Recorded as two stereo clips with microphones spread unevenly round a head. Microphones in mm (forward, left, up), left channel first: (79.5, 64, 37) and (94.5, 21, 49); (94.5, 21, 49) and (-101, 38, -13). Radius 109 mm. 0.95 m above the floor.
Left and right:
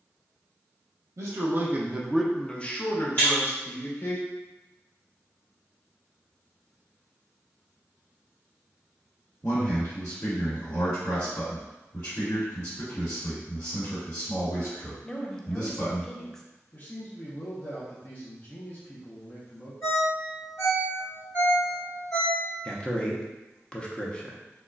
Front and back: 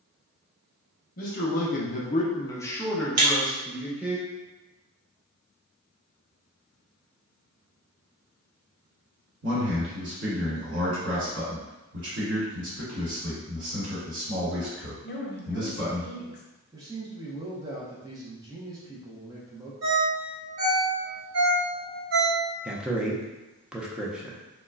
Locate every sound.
1.2 s a man speaking: 55° right, 0.6 m; by 4.2 s 100° left, 1.2 m
3.2 s breaking glass: straight behind, 0.9 m
9.4 s a man speaking: 155° left, 1.6 m
15.0 s a woman speaking: 40° left, 0.7 m
16.7 s a man speaking: 125° left, 0.6 m
19.8 s a ringtone: 165° left, 0.9 m
22.6 s a man speaking: 125° left, 0.5 m